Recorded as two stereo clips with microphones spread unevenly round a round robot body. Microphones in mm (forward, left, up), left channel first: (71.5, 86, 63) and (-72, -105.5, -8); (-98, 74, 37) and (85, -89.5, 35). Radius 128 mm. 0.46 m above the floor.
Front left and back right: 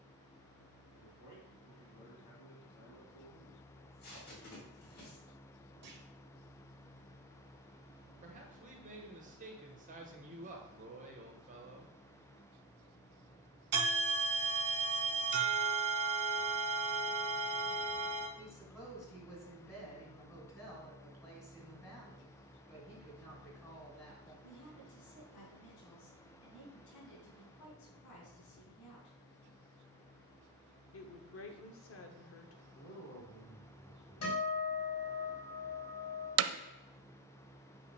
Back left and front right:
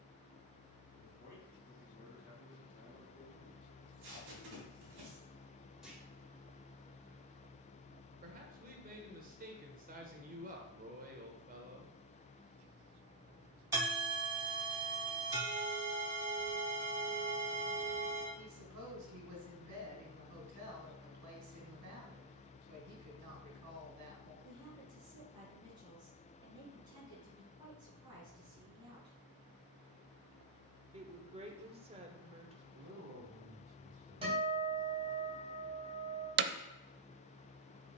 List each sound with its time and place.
0.9 s a man speaking: 85° left, 3 m
3.8 s tape being pulled: straight ahead, 4 m
5.8 s a clunk: 130° right, 1.9 m
8.2 s a man speaking: 90° right, 1.5 m
13.7 s a bell: 120° right, 2.5 m
18.4 s a woman speaking: 30° right, 3 m
24.4 s a woman speaking: 30° left, 4 m
30.9 s a woman speaking: 20° left, 1.1 m
32.7 s a woman speaking: straight ahead, 2.5 m
34.2 s a guitar: 25° left, 3.5 m
36.4 s hammering: 90° right, 0.5 m